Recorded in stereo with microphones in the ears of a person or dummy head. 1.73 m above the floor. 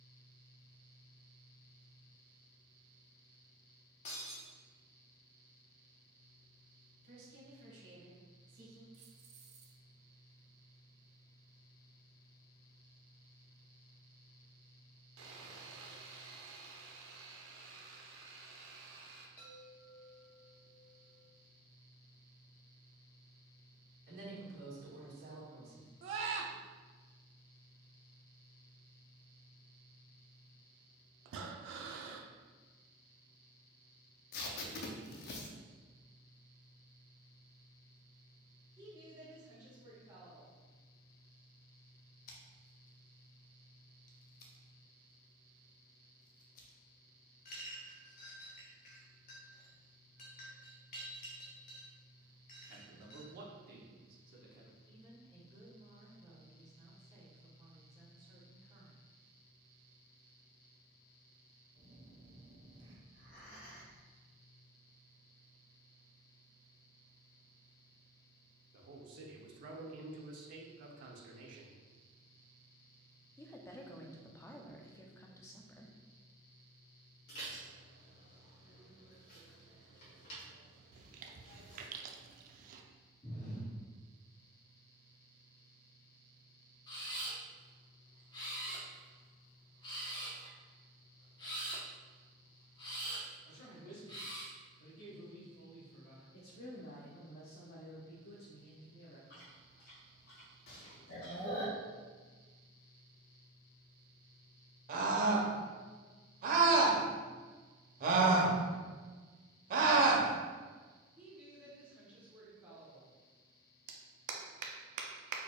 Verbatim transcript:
First can be frustrated, seeking and then he proposed to order Sal Wilson. He knew that his hunches were infallible. And remember what things, said the captain. Even a good modern boat is not safe upon its uncertain current. The whole city was thrown into a state of consternation. You had better go into the parlor if you've come to supper. It's really like unless somebody will be good to me in Europe. Ah! Ah! Ah! Ah! He knew that his hunches were infallible.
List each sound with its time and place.
4.0 s breaking glass: 40° left (ahead or behind), 1.0 m
7.0 s a woman speaking: 65° right (ahead or behind), 1.6 m
8.9 s keys jangling: 40° right (ahead or behind), 0.8 m
15.2 s sawing: 85° right, 0.7 m
19.4 s a chime: 15° left (ahead or behind), 1.4 m
24.1 s a woman speaking: 60° right (ahead or behind), 1.9 m
26.0 s a scream: 40° right (ahead or behind), 0.5 m
31.2 s breathing: 80° right, 0.5 m
34.3 s tape being pulled: 55° left (ahead or behind), 0.6 m
38.8 s a woman speaking: 20° right (ahead or behind), 1.8 m
42.3 s scissors: 50° left (ahead or behind), 0.6 m
47.5 s a clink: 45° left (ahead or behind), 0.8 m
52.7 s a man speaking: 65° right (ahead or behind), 1.0 m
54.9 s a woman speaking: 30° right (ahead or behind), 1.7 m
61.8 s a phone buzzing: 30° right (ahead or behind), 1.2 m
63.1 s breathing: 50° left (ahead or behind), 2.0 m
68.7 s a man speaking: 55° right (ahead or behind), 0.8 m
73.4 s a woman speaking: 15° left (ahead or behind), 0.5 m
77.3 s dishes clattering: 55° left (ahead or behind), 1.7 m
80.9 s chewing: 55° right (ahead or behind), 0.5 m
83.2 s breathing: 20° left (ahead or behind), 1.0 m
86.9 s a camera shutter: 25° left (ahead or behind), 1.1 m
93.5 s a man speaking: 65° left (ahead or behind), 1.7 m
96.3 s a woman speaking: 55° left (ahead or behind), 0.9 m
99.3 s chewing: 65° left (ahead or behind), 1.5 m
100.7 s a gunshot: 65° left (ahead or behind), 1.0 m
104.9 s a scream: 55° right (ahead or behind), 1.2 m
111.2 s a woman speaking: 10° right (ahead or behind), 1.4 m
113.9 s a clap: 45° right (ahead or behind), 0.5 m